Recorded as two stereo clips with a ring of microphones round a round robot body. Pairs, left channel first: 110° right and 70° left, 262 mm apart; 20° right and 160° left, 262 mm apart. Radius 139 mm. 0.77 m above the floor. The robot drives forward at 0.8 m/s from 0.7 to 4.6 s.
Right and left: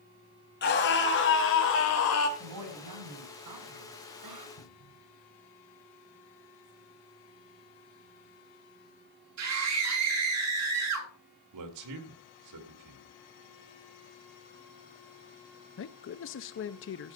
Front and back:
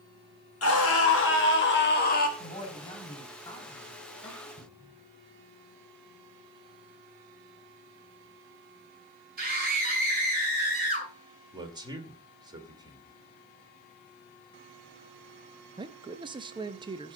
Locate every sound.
0.6 s a scream: 60° right, 3.5 m; by 2.3 s 80° right, 3 m
2.4 s a woman speaking: 50° left, 5 m; by 4.5 s 65° left, 4.5 m
4.6 s a cupboard door: 90° right, 4 m
9.4 s a scream: 100° left, 6.5 m
11.5 s a man speaking: 80° left, 2 m
15.8 s a man speaking: 135° right, 0.6 m